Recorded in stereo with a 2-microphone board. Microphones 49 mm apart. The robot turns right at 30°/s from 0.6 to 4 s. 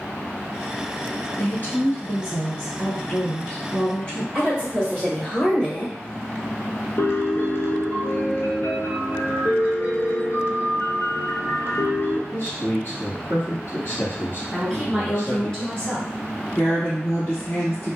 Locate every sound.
1.4 s a woman speaking: 70° left, 1.5 m; by 4.2 s 145° left, 1.5 m
4.3 s a woman speaking: 15° left (ahead or behind), 1.3 m
7.0 s a piano: 50° left (ahead or behind), 0.6 m
12.3 s a man speaking: 50° left (ahead or behind), 1.6 m
14.5 s a woman speaking: 15° left (ahead or behind), 1.2 m
16.6 s a woman speaking: 40° left (ahead or behind), 1.3 m